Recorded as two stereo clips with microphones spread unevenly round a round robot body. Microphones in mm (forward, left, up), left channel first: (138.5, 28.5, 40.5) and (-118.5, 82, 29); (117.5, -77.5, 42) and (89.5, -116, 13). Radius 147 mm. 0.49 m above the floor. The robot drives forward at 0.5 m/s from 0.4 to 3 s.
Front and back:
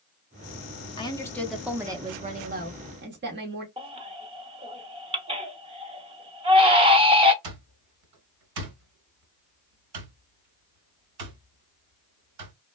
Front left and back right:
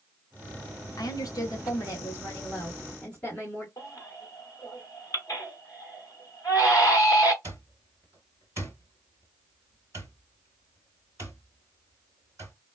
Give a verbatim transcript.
I understood the fulminate was running low, and spent my morning.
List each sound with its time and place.
1.0 s a woman speaking: 55° left, 0.9 m; by 3.7 s 145° left, 1.1 m
3.8 s a baby crying: 110° left, 1.0 m
7.4 s an alarm clock: 175° left, 2.5 m